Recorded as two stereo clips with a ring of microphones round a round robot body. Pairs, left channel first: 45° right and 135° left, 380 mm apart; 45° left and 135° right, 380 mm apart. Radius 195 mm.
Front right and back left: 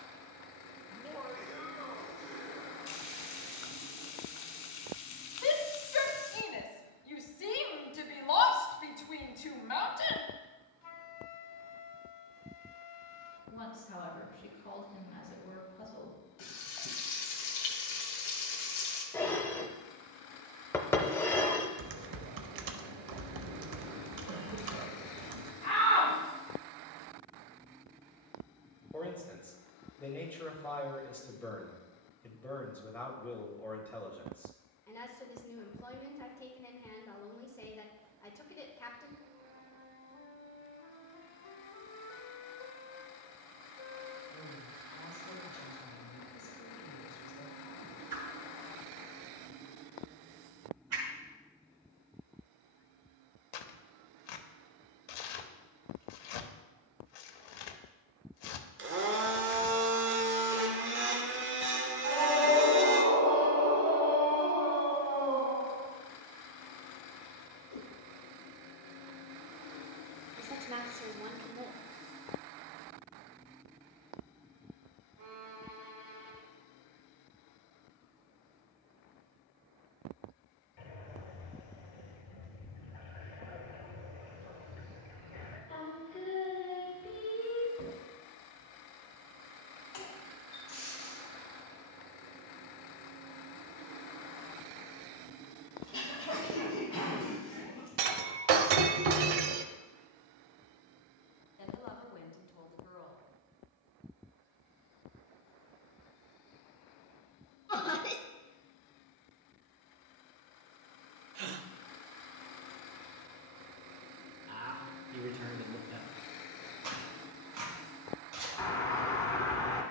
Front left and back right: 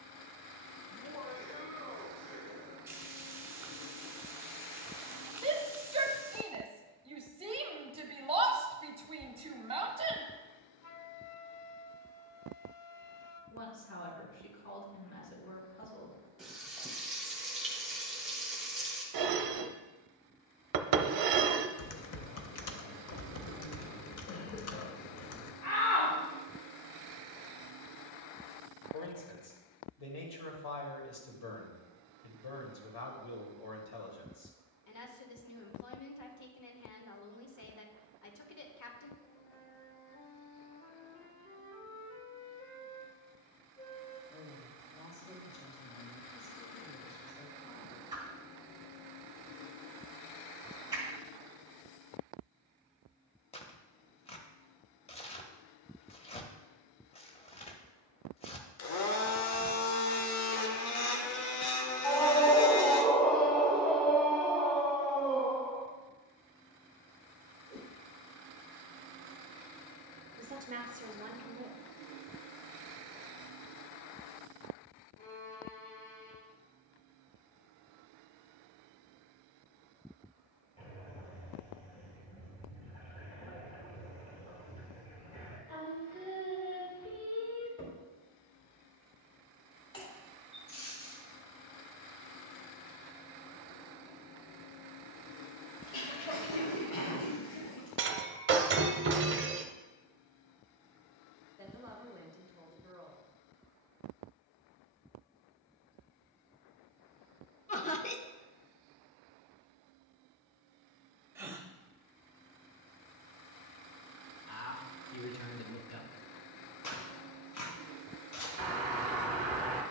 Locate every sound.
0.9 s laughter: 55° left, 1.0 m; by 2.8 s 45° left, 3.5 m
2.9 s frying: 50° right, 1.3 m
5.4 s a shout: 65° right, 1.2 m
10.8 s a flute: 5° right, 0.9 m
13.5 s a woman speaking: 25° left, 4.5 m
16.4 s frying: 45° right, 2.5 m
19.1 s dishes clattering: 125° right, 0.7 m
21.8 s typing on a keyboard: 100° left, 0.8 m
25.6 s a shout: 30° left, 3.5 m
28.9 s a man speaking: 40° left, 2 m
34.9 s a woman speaking: 35° left, 1.4 m
39.2 s a flute: 25° right, 3 m
44.3 s a woman speaking: 15° right, 3.5 m
48.1 s a whoosh: 150° left, 2.0 m
53.5 s tearing paper: 30° right, 0.7 m
58.8 s a blender: 85° left, 1.0 m
62.0 s a scream: 130° left, 1.1 m
67.7 s a whoosh: 30° right, 1.6 m
70.4 s a woman speaking: 170° right, 0.8 m
75.2 s a violin: 110° left, 1.9 m
80.8 s breathing: 30° right, 3 m
85.7 s singing: 20° left, 3 m
87.8 s a crack: 30° right, 3.5 m
90.7 s a dropped coin: 30° left, 4 m
95.8 s throat clearing: 35° left, 3.5 m
98.0 s breaking glass: 165° left, 0.7 m
101.6 s a woman speaking: 55° right, 2.0 m
107.7 s laughter: 15° left, 0.8 m
111.3 s a gasp: 140° left, 0.6 m
114.5 s a man speaking: 75° left, 1.2 m
116.8 s tearing paper: 95° left, 2 m
118.6 s a doorbell: 110° right, 1.6 m